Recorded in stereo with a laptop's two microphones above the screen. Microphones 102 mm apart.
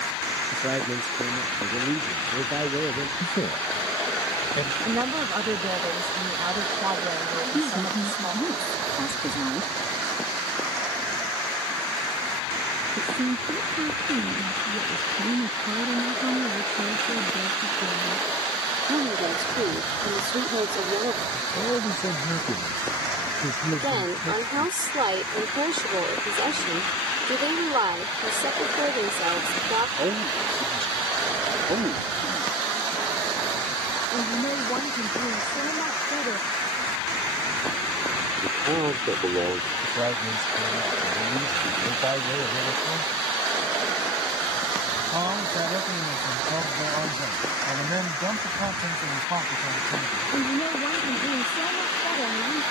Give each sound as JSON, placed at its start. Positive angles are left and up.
{"t": 0.5, "sound": "a man speaking", "side_deg": -15}
{"t": 3.2, "sound": "a man speaking", "side_deg": 55}
{"t": 4.8, "sound": "a woman speaking", "side_deg": -40}
{"t": 7.3, "sound": "a woman speaking", "side_deg": -15}
{"t": 13.0, "sound": "a woman speaking", "side_deg": -35}
{"t": 18.9, "sound": "a woman speaking", "side_deg": -80}
{"t": 21.3, "sound": "a man speaking", "side_deg": 30}
{"t": 23.7, "sound": "a woman speaking", "side_deg": -55}
{"t": 30.0, "sound": "a man speaking", "side_deg": -70}
{"t": 34.1, "sound": "a woman speaking", "side_deg": 55}
{"t": 38.4, "sound": "a man speaking", "side_deg": -40}
{"t": 39.8, "sound": "a man speaking", "side_deg": -35}
{"t": 45.1, "sound": "a man speaking", "side_deg": -40}
{"t": 50.3, "sound": "a woman speaking", "side_deg": 45}